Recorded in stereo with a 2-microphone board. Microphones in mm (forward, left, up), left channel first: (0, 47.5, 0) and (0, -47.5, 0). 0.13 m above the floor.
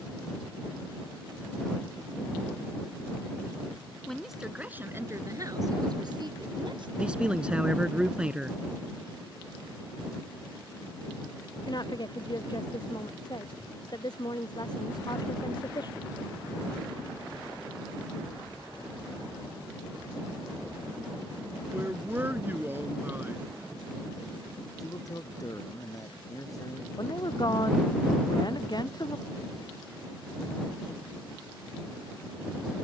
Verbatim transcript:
When Mister Gresham entered the house, he was received with most... These feelings, however, grew fainter. Do not forget to give just this moment's thanks, that this morning's lesson taught you some sufficient. Where were you all night? We were till third in that nursery. When they were gone, we ran again to the...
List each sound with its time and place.
4.1 s a woman speaking: 5° left (ahead or behind); by 6.9 s 55° right (ahead or behind)
7.0 s a man speaking: 10° right (ahead or behind)
11.7 s a woman speaking: 50° left (ahead or behind)
21.7 s a man speaking: 20° right (ahead or behind)
24.8 s a man speaking: 40° left (ahead or behind)
27.0 s a woman speaking: 45° left (ahead or behind)